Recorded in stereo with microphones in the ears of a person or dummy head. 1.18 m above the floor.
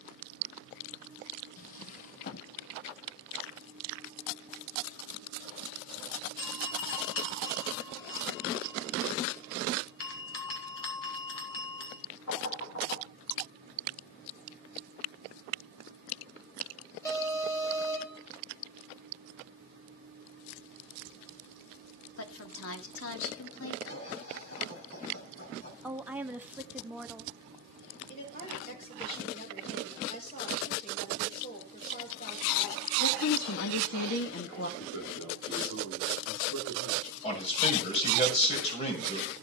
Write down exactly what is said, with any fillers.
From time to time she complained. Oh, I am an afflicted mortal. In an art exhibition in Everton, I saw a painting that had been sold for five thousand dollars. This comes from understanding and cooperating. On his fingers, he had six rings.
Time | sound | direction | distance
1.6 | a drawer | 50° left (ahead or behind) | 1.0 m
6.4 | a doorbell | 70° left (ahead or behind) | 4 m
12.3 | knocking | 80° left | 5.5 m
17.1 | an alarm | 20° left (ahead or behind) | 4.5 m
22.2 | a woman speaking | 85° left | 2 m
23.9 | laughter | 60° left (ahead or behind) | 8 m
25.8 | a woman speaking | 5° right (ahead or behind) | 1.1 m
28.1 | a woman speaking | 40° left (ahead or behind) | 6.5 m
33.0 | a woman speaking | 65° left (ahead or behind) | 1.7 m
34.8 | a man speaking | 85° left | 9.5 m
37.2 | a man speaking | 40° left (ahead or behind) | 5.5 m